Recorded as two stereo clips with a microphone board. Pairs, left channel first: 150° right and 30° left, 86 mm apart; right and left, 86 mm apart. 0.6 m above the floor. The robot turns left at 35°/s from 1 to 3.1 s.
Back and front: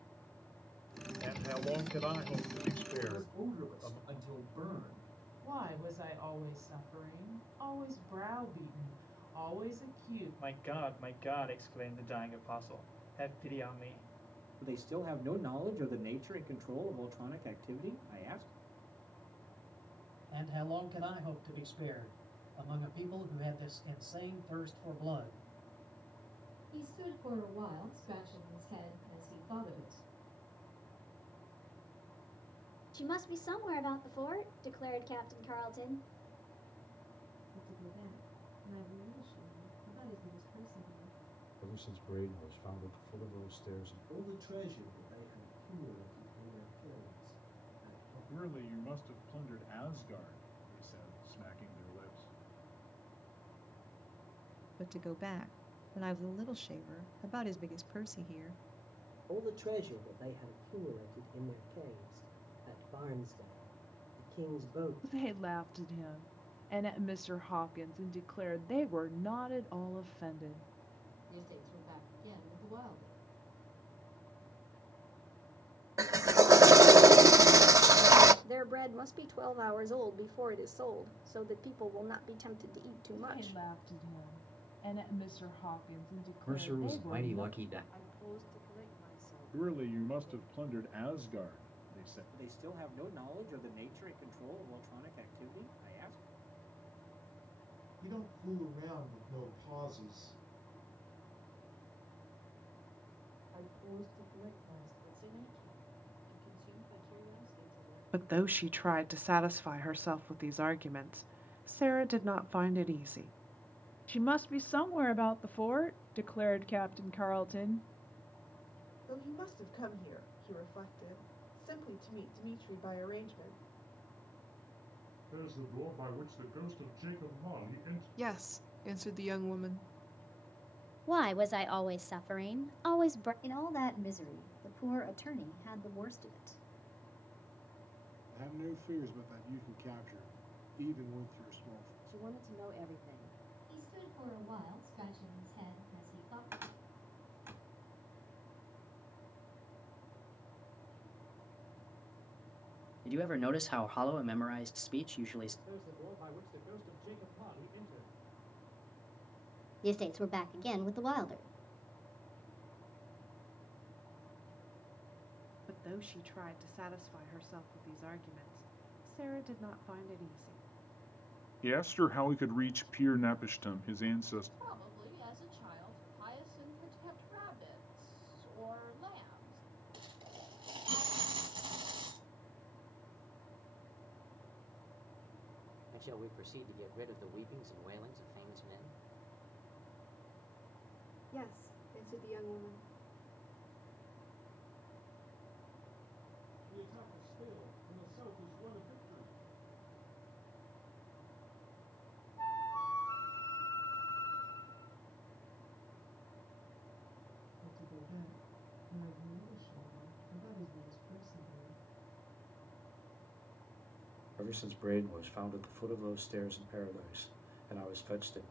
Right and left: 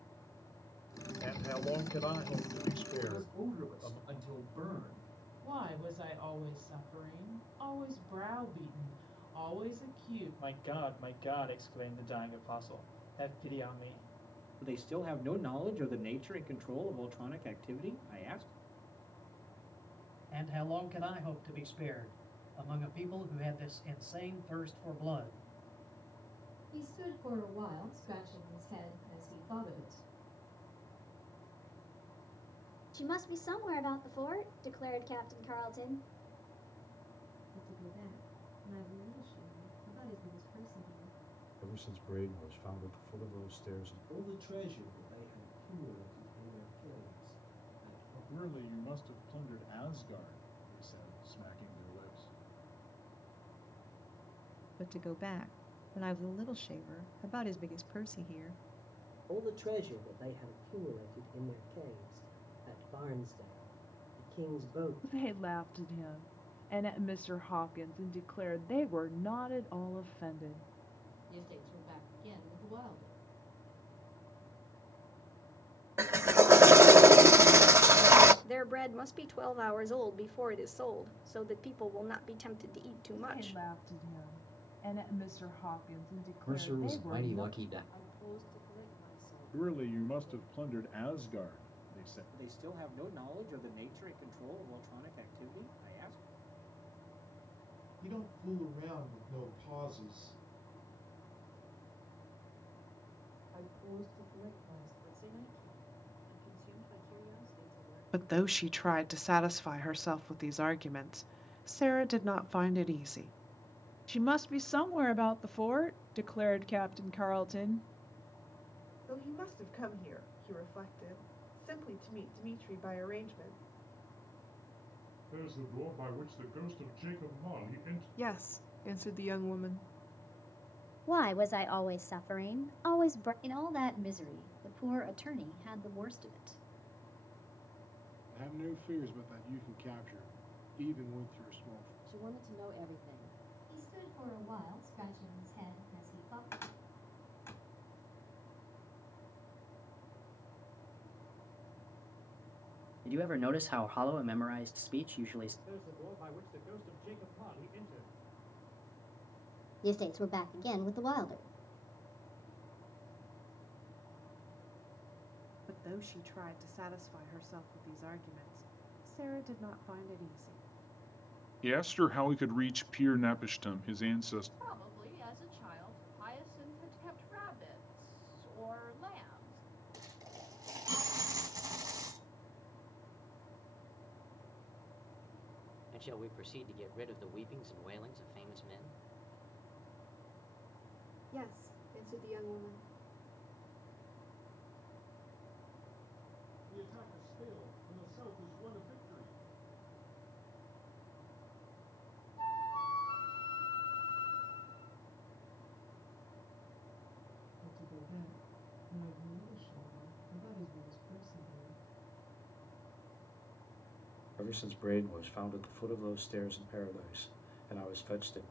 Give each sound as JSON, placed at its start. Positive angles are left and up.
{"t": 1.2, "sound": "a man speaking", "azimuth_deg": -25, "distance_m": 2.0}
{"t": 3.0, "sound": "a man speaking", "azimuth_deg": 70, "distance_m": 7.5}
{"t": 5.4, "sound": "a woman speaking", "azimuth_deg": 85, "distance_m": 5.0}
{"t": 10.4, "sound": "a man speaking", "azimuth_deg": -80, "distance_m": 3.5}
{"t": 14.6, "sound": "a man speaking", "azimuth_deg": 15, "distance_m": 1.2}
{"t": 20.3, "sound": "a man speaking", "azimuth_deg": 15, "distance_m": 4.5}
{"t": 26.7, "sound": "a woman speaking", "azimuth_deg": 50, "distance_m": 4.5}
{"t": 32.9, "sound": "a woman speaking", "azimuth_deg": -125, "distance_m": 2.0}
{"t": 37.5, "sound": "a woman speaking", "azimuth_deg": 55, "distance_m": 9.0}
{"t": 41.6, "sound": "a man speaking", "azimuth_deg": -165, "distance_m": 3.0}
{"t": 44.1, "sound": "a man speaking", "azimuth_deg": 65, "distance_m": 7.0}
{"t": 48.3, "sound": "a man speaking", "azimuth_deg": -80, "distance_m": 3.0}
{"t": 54.8, "sound": "a woman speaking", "azimuth_deg": -45, "distance_m": 0.7}
{"t": 59.3, "sound": "a man speaking", "azimuth_deg": 60, "distance_m": 1.4}
{"t": 65.0, "sound": "a woman speaking", "azimuth_deg": -65, "distance_m": 0.6}
{"t": 71.3, "sound": "a woman speaking", "azimuth_deg": 75, "distance_m": 4.5}
{"t": 76.0, "sound": "a drill", "azimuth_deg": 50, "distance_m": 0.7}
{"t": 78.4, "sound": "a woman speaking", "azimuth_deg": 0, "distance_m": 1.3}
{"t": 83.2, "sound": "a woman speaking", "azimuth_deg": -145, "distance_m": 3.5}
{"t": 86.5, "sound": "a man speaking", "azimuth_deg": 95, "distance_m": 1.9}
{"t": 87.9, "sound": "a woman speaking", "azimuth_deg": -70, "distance_m": 3.5}
{"t": 89.5, "sound": "a man speaking", "azimuth_deg": -30, "distance_m": 0.8}
{"t": 92.3, "sound": "a man speaking", "azimuth_deg": 65, "distance_m": 1.4}
{"t": 98.0, "sound": "a man speaking", "azimuth_deg": 70, "distance_m": 8.5}
{"t": 103.5, "sound": "a woman speaking", "azimuth_deg": 60, "distance_m": 3.0}
{"t": 105.0, "sound": "a woman speaking", "azimuth_deg": 30, "distance_m": 6.0}
{"t": 108.1, "sound": "a woman speaking", "azimuth_deg": 5, "distance_m": 0.7}
{"t": 114.1, "sound": "a woman speaking", "azimuth_deg": -165, "distance_m": 0.5}
{"t": 119.1, "sound": "a woman speaking", "azimuth_deg": -165, "distance_m": 3.0}
{"t": 125.3, "sound": "a man speaking", "azimuth_deg": 75, "distance_m": 7.5}
{"t": 128.2, "sound": "a woman speaking", "azimuth_deg": -55, "distance_m": 0.7}
{"t": 131.1, "sound": "a woman speaking", "azimuth_deg": -60, "distance_m": 0.6}
{"t": 133.4, "sound": "a woman speaking", "azimuth_deg": 160, "distance_m": 1.4}
{"t": 138.3, "sound": "a man speaking", "azimuth_deg": 35, "distance_m": 1.2}
{"t": 142.1, "sound": "a woman speaking", "azimuth_deg": 75, "distance_m": 1.0}
{"t": 143.7, "sound": "a woman speaking", "azimuth_deg": 30, "distance_m": 6.5}
{"t": 146.5, "sound": "a cupboard door", "azimuth_deg": -30, "distance_m": 1.5}
{"t": 153.1, "sound": "a man speaking", "azimuth_deg": 130, "distance_m": 1.0}
{"t": 155.7, "sound": "a man speaking", "azimuth_deg": 35, "distance_m": 2.0}
{"t": 159.8, "sound": "a woman speaking", "azimuth_deg": -65, "distance_m": 1.1}
{"t": 165.7, "sound": "a woman speaking", "azimuth_deg": 90, "distance_m": 0.8}
{"t": 171.6, "sound": "a man speaking", "azimuth_deg": -175, "distance_m": 0.7}
{"t": 174.6, "sound": "a woman speaking", "azimuth_deg": 20, "distance_m": 4.0}
{"t": 179.9, "sound": "a dropped coin", "azimuth_deg": 45, "distance_m": 2.5}
{"t": 185.9, "sound": "a man speaking", "azimuth_deg": -10, "distance_m": 1.2}
{"t": 191.3, "sound": "a woman speaking", "azimuth_deg": 150, "distance_m": 1.6}
{"t": 196.7, "sound": "a man speaking", "azimuth_deg": 40, "distance_m": 6.0}
{"t": 202.4, "sound": "a flute", "azimuth_deg": -95, "distance_m": 2.0}
{"t": 207.6, "sound": "a woman speaking", "azimuth_deg": 75, "distance_m": 8.5}
{"t": 214.4, "sound": "a man speaking", "azimuth_deg": -30, "distance_m": 2.5}